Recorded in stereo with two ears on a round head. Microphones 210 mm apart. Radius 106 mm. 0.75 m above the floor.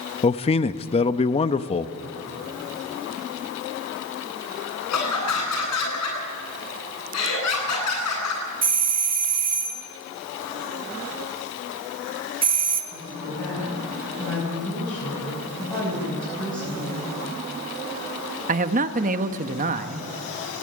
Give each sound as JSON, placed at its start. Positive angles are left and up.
{"t": 0.2, "sound": "a man speaking", "side_deg": 25, "distance_m": 0.6}
{"t": 4.9, "sound": "laughter", "side_deg": 80, "distance_m": 10.0}
{"t": 8.6, "sound": "a doorbell", "side_deg": -25, "distance_m": 1.6}
{"t": 12.9, "sound": "a woman speaking", "side_deg": 15, "distance_m": 7.5}
{"t": 18.5, "sound": "a man speaking", "side_deg": -35, "distance_m": 0.9}